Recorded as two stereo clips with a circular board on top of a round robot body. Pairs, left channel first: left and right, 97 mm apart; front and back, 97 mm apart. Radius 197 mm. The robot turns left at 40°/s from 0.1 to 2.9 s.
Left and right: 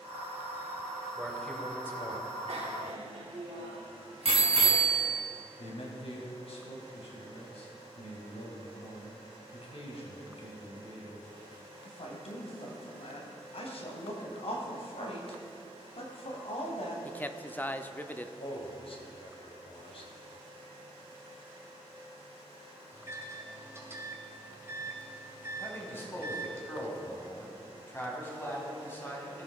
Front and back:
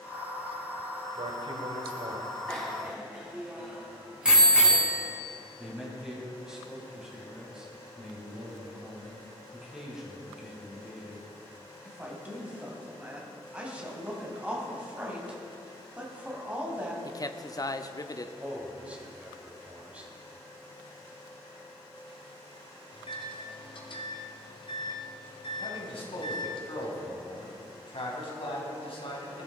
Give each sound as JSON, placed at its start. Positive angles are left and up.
{"t": 1.2, "sound": "a man speaking", "azimuth_deg": -175, "distance_m": 2.5}
{"t": 2.5, "sound": "a bicycle bell", "azimuth_deg": -80, "distance_m": 3.0}
{"t": 5.6, "sound": "a man speaking", "azimuth_deg": 95, "distance_m": 4.0}
{"t": 11.8, "sound": "a woman speaking", "azimuth_deg": 105, "distance_m": 3.0}
{"t": 17.1, "sound": "a man speaking", "azimuth_deg": 25, "distance_m": 1.0}
{"t": 18.4, "sound": "a man speaking", "azimuth_deg": 105, "distance_m": 3.0}
{"t": 22.9, "sound": "a microwave", "azimuth_deg": -30, "distance_m": 2.0}
{"t": 25.6, "sound": "a man speaking", "azimuth_deg": 25, "distance_m": 4.5}